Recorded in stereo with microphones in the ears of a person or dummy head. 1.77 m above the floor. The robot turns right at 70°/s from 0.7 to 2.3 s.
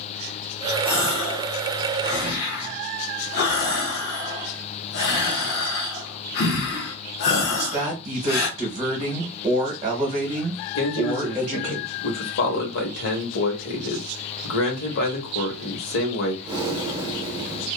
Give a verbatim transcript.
Is that either diverting or elevating or educating? Which was followed by ten voitages, granted by the court in the same way.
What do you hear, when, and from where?
0.8 s a gasp: 15° left (ahead or behind), 0.8 m; by 8.5 s 55° left (ahead or behind), 0.8 m
7.5 s a woman speaking: 25° right (ahead or behind), 0.8 m
10.8 s a man speaking: 65° left (ahead or behind), 1.1 m
16.4 s breathing: 25° right (ahead or behind), 0.6 m